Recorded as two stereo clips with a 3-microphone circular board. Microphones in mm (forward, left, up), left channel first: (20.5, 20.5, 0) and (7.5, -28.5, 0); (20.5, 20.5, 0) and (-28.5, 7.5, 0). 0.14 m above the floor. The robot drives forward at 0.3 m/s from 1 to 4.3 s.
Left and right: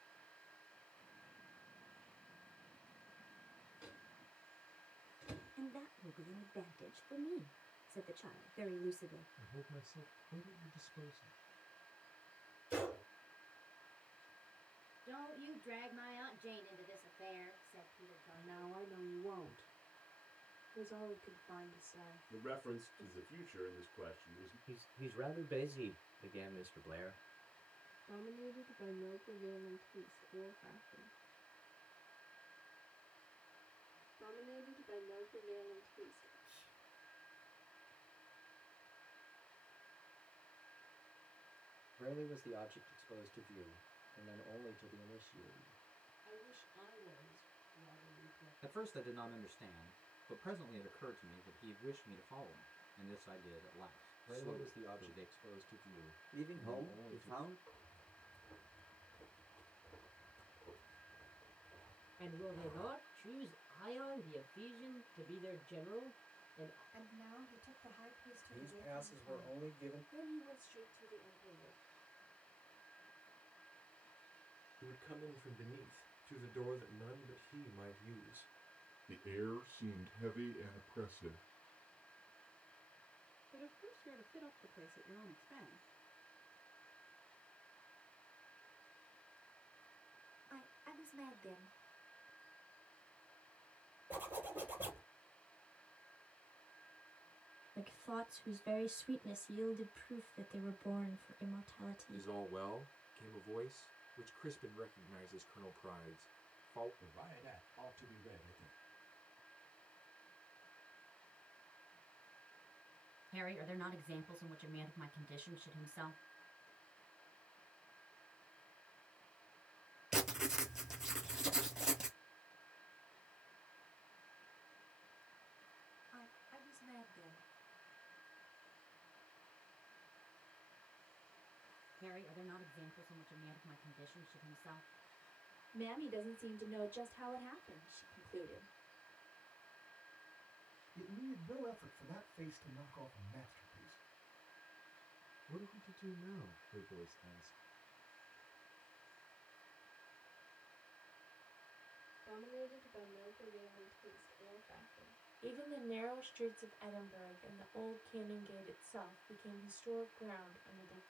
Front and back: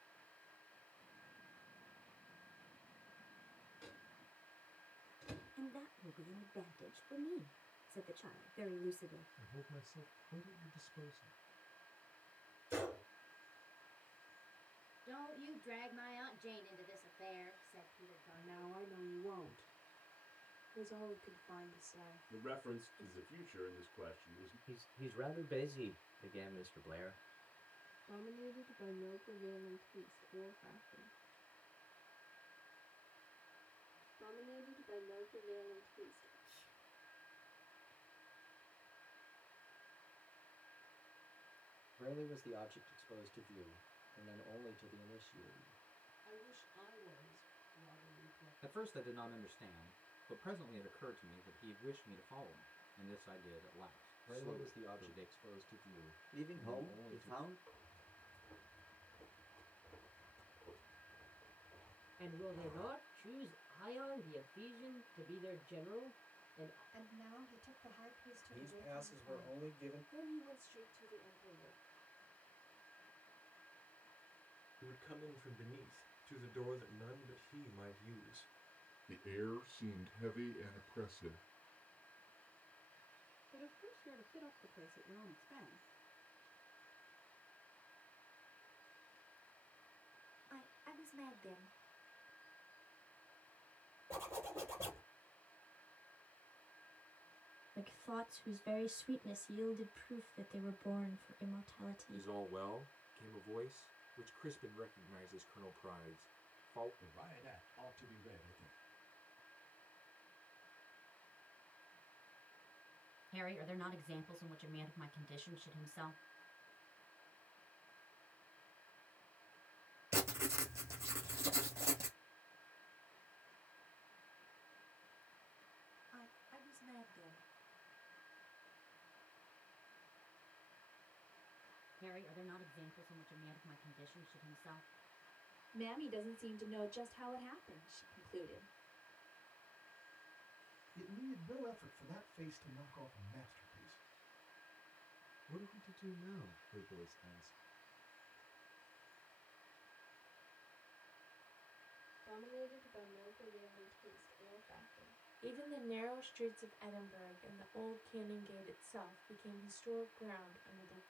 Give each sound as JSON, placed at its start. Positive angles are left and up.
{"t": 3.8, "sound": "a microwave", "azimuth_deg": -90, "distance_m": 0.8}
{"t": 5.6, "sound": "a woman speaking", "azimuth_deg": -160, "distance_m": 1.2}
{"t": 9.4, "sound": "a man speaking", "azimuth_deg": -65, "distance_m": 1.1}
{"t": 12.7, "sound": "a gunshot", "azimuth_deg": -155, "distance_m": 2.5}
{"t": 15.1, "sound": "a woman speaking", "azimuth_deg": -90, "distance_m": 1.8}
{"t": 18.3, "sound": "a woman speaking", "azimuth_deg": -150, "distance_m": 2.5}
{"t": 22.3, "sound": "a man speaking", "azimuth_deg": 170, "distance_m": 1.8}
{"t": 24.7, "sound": "a man speaking", "azimuth_deg": -135, "distance_m": 1.3}
{"t": 28.1, "sound": "a woman speaking", "azimuth_deg": -145, "distance_m": 1.2}
{"t": 34.2, "sound": "a woman speaking", "azimuth_deg": 170, "distance_m": 2.0}
{"t": 36.5, "sound": "whispering", "azimuth_deg": -120, "distance_m": 1.1}
{"t": 42.0, "sound": "a man speaking", "azimuth_deg": -150, "distance_m": 1.7}
{"t": 46.2, "sound": "a woman speaking", "azimuth_deg": -165, "distance_m": 2.5}
{"t": 48.6, "sound": "a man speaking", "azimuth_deg": -165, "distance_m": 1.5}
{"t": 54.3, "sound": "a man speaking", "azimuth_deg": -130, "distance_m": 1.5}
{"t": 56.3, "sound": "a man speaking", "azimuth_deg": -95, "distance_m": 1.8}
{"t": 57.7, "sound": "breathing", "azimuth_deg": -140, "distance_m": 2.5}
{"t": 62.2, "sound": "a man speaking", "azimuth_deg": 150, "distance_m": 1.5}
{"t": 66.9, "sound": "a woman speaking", "azimuth_deg": -155, "distance_m": 2.5}
{"t": 68.5, "sound": "a man speaking", "azimuth_deg": -150, "distance_m": 2.5}
{"t": 70.1, "sound": "a woman speaking", "azimuth_deg": -170, "distance_m": 1.9}
{"t": 74.8, "sound": "a man speaking", "azimuth_deg": -120, "distance_m": 2.0}
{"t": 79.1, "sound": "a man speaking", "azimuth_deg": -90, "distance_m": 1.8}
{"t": 83.5, "sound": "a woman speaking", "azimuth_deg": -145, "distance_m": 1.4}
{"t": 90.5, "sound": "a woman speaking", "azimuth_deg": -145, "distance_m": 1.7}
{"t": 94.1, "sound": "a zipper", "azimuth_deg": -150, "distance_m": 2.5}
{"t": 97.8, "sound": "a woman speaking", "azimuth_deg": -135, "distance_m": 1.1}
{"t": 102.1, "sound": "a man speaking", "azimuth_deg": 165, "distance_m": 1.3}
{"t": 107.0, "sound": "a man speaking", "azimuth_deg": -135, "distance_m": 2.0}
{"t": 113.3, "sound": "a woman speaking", "azimuth_deg": -120, "distance_m": 1.4}
{"t": 120.1, "sound": "writing", "azimuth_deg": 175, "distance_m": 0.7}
{"t": 126.1, "sound": "a woman speaking", "azimuth_deg": -175, "distance_m": 1.8}
{"t": 132.0, "sound": "a woman speaking", "azimuth_deg": -135, "distance_m": 1.2}
{"t": 135.7, "sound": "a woman speaking", "azimuth_deg": -145, "distance_m": 2.5}
{"t": 140.9, "sound": "a man speaking", "azimuth_deg": -150, "distance_m": 2.5}
{"t": 145.5, "sound": "a man speaking", "azimuth_deg": -95, "distance_m": 1.1}
{"t": 152.2, "sound": "a woman speaking", "azimuth_deg": -165, "distance_m": 2.5}
{"t": 155.4, "sound": "a woman speaking", "azimuth_deg": -155, "distance_m": 2.0}